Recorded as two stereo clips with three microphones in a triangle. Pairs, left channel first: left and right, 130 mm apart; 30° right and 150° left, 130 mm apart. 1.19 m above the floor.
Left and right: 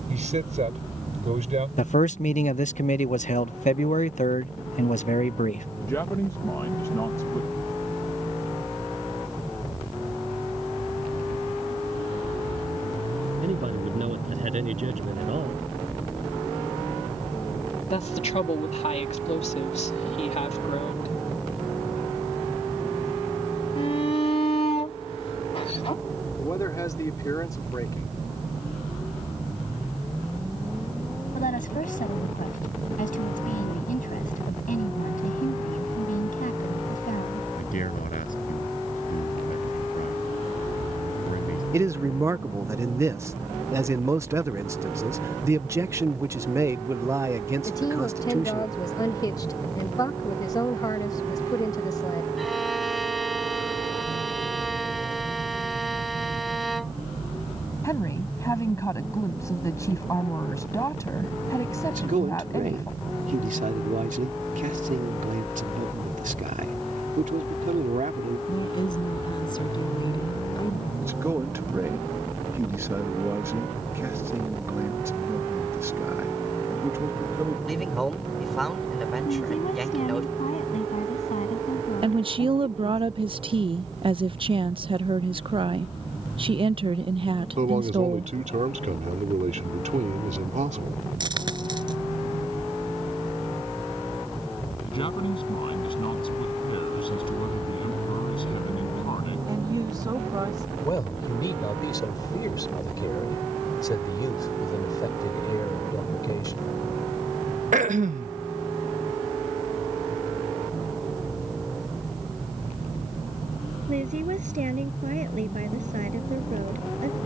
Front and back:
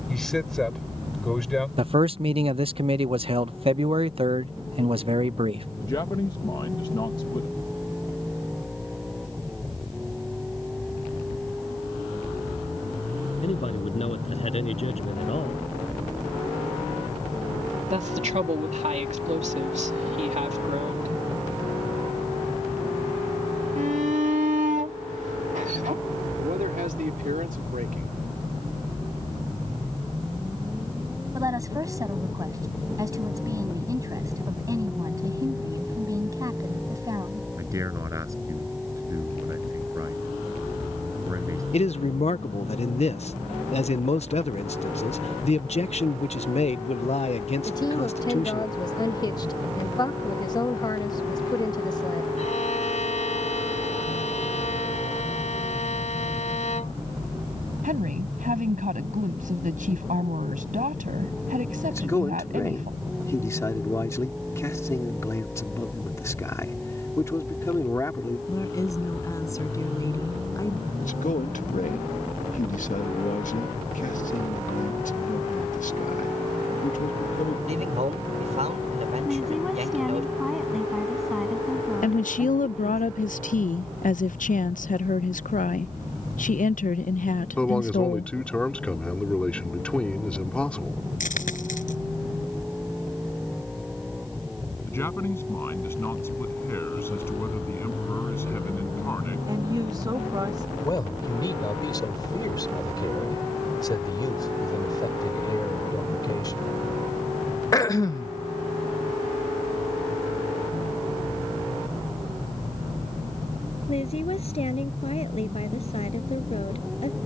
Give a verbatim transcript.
He sits up, goes down. The first meeting of this committee was held February third and was very brief. The Japanese mind is not split. Anybody would know it that had any judgment at all. That's the trouble with high explosives, he half-groaned. The weather has the appearance of breaking. But let us first settle the question as to its being the interest of anyone to hinder you from being captain of the Pharaon. I dare not ask you to do anything right. It is remarkable that in this, as in most other instances, the objection which is made would lie against the, the Constitution. The team of ten dogs was unhitched, and Buck, with his own harness, was put into the sled. Henry, having caught a glimpse of the chief armorer's daughter, had accepted without any fault. He decided wisely, casting a glance above him at the sky, which was becoming rapidly... There is no answer, dear lady. I... It's going to rain. He decided wisely, casting a glance above him at the sky, which was becoming... Leaving home, he found an adventure in Yankee Note. Quietly by the side of the road. And when Sheila brought up his tea, as if chance had heard his cry, she entered in hat so long as only two terms come in, the relation between is impossible. The Japanese mind does not split hairs as to whether the Emperor is heaven incarnate. And you so price... Well, you need not be so fierce, Mother Carey, said the youth with an affected air of deprecation. Lizzie was standing quietly by the side of the road, a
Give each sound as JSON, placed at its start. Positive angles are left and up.
{"t": 0.1, "sound": "a man speaking", "azimuth_deg": -115}
{"t": 1.8, "sound": "a man speaking", "azimuth_deg": 110}
{"t": 5.8, "sound": "a man speaking", "azimuth_deg": 25}
{"t": 13.4, "sound": "a man speaking", "azimuth_deg": -65}
{"t": 17.9, "sound": "a woman speaking", "azimuth_deg": 125}
{"t": 23.8, "sound": "a shout", "azimuth_deg": 135}
{"t": 26.4, "sound": "a man speaking", "azimuth_deg": 155}
{"t": 31.3, "sound": "a woman speaking", "azimuth_deg": 85}
{"t": 37.6, "sound": "a man speaking", "azimuth_deg": 85}
{"t": 41.7, "sound": "a man speaking", "azimuth_deg": -25}
{"t": 47.6, "sound": "a woman speaking", "azimuth_deg": 30}
{"t": 52.4, "sound": "a violin", "azimuth_deg": 0}
{"t": 57.8, "sound": "a woman speaking", "azimuth_deg": 155}
{"t": 61.9, "sound": "a man speaking", "azimuth_deg": -100}
{"t": 68.5, "sound": "a woman speaking", "azimuth_deg": 35}
{"t": 71.0, "sound": "a man speaking", "azimuth_deg": -20}
{"t": 77.7, "sound": "a man speaking", "azimuth_deg": 180}
{"t": 79.2, "sound": "a woman speaking", "azimuth_deg": 60}
{"t": 82.0, "sound": "a woman speaking", "azimuth_deg": -40}
{"t": 87.6, "sound": "a man speaking", "azimuth_deg": -110}
{"t": 91.2, "sound": "a dropped coin", "azimuth_deg": -35}
{"t": 94.9, "sound": "a man speaking", "azimuth_deg": 40}
{"t": 99.5, "sound": "a woman speaking", "azimuth_deg": -150}
{"t": 100.8, "sound": "a man speaking", "azimuth_deg": 30}
{"t": 107.7, "sound": "throat clearing", "azimuth_deg": -95}
{"t": 113.9, "sound": "a woman speaking", "azimuth_deg": -70}